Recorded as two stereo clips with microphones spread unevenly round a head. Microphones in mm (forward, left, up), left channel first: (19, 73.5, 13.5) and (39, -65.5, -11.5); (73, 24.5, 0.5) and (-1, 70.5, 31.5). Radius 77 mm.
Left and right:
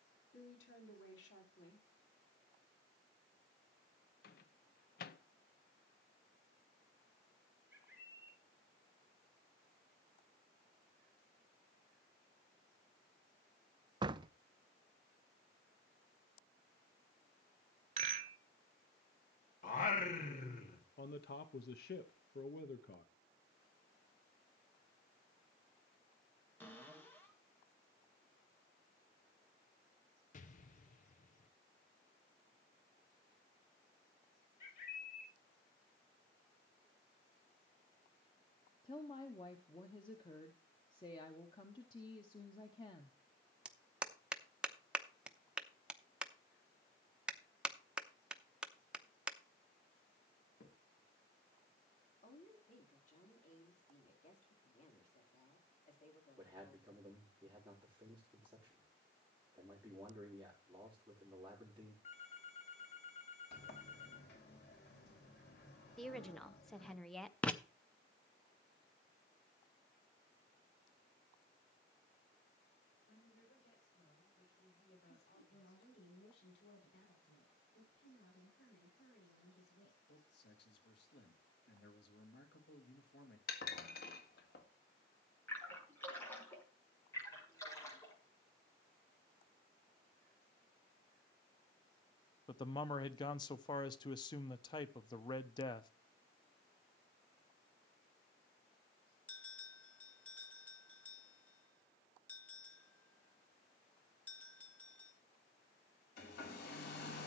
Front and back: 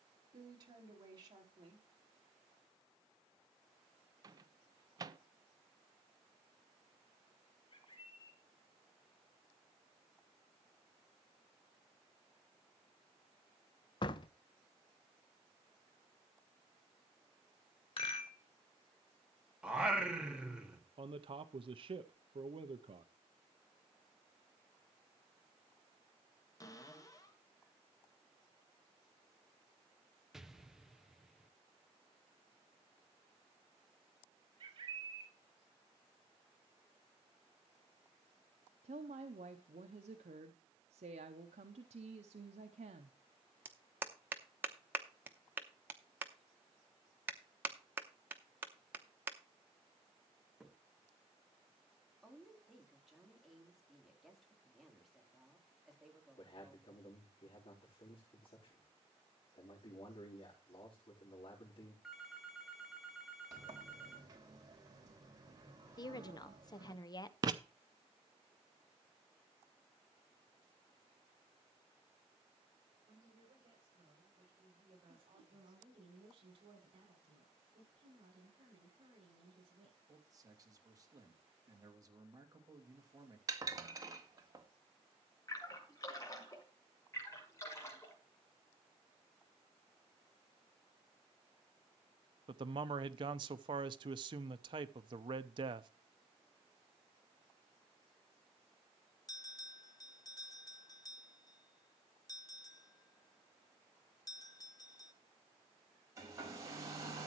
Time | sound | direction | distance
0.3 | a woman speaking | 110° left | 4.5 m
4.2 | a microwave | 110° left | 0.7 m
7.7 | a bird | straight ahead | 5.5 m
14.0 | a door slam | 40° right | 0.5 m
18.0 | a rattle | 80° right | 1.6 m
19.6 | singing | 75° left | 2 m
21.0 | a man speaking | 130° left | 0.7 m
26.6 | a cupboard door | 20° left | 2 m
30.3 | an explosion | 60° left | 0.8 m
34.6 | a bird | 125° left | 4.5 m
38.8 | a woman speaking | 165° left | 0.8 m
43.6 | a clap | 175° right | 0.8 m
50.6 | a crack | 65° left | 1.8 m
52.2 | a woman speaking | 60° left | 3.5 m
56.4 | a man speaking | 5° right | 4 m
62.0 | a phone ringing | 65° left | 3 m
63.5 | a sliding door | 110° left | 3.5 m
66.0 | a woman speaking | 10° left | 1.1 m
67.4 | writing | 175° left | 0.6 m
73.1 | a woman speaking | 115° left | 7.5 m
75.1 | a woman speaking | 130° left | 6.5 m
80.1 | a man speaking | 100° left | 2.5 m
83.5 | dishes clattering | 110° left | 1.9 m
85.5 | a splash | 25° left | 5 m
87.1 | a splash | 30° left | 7 m
92.5 | a man speaking | 155° left | 0.7 m
99.3 | a bell | 20° left | 2 m
106.2 | a hair dryer | 100° left | 4.5 m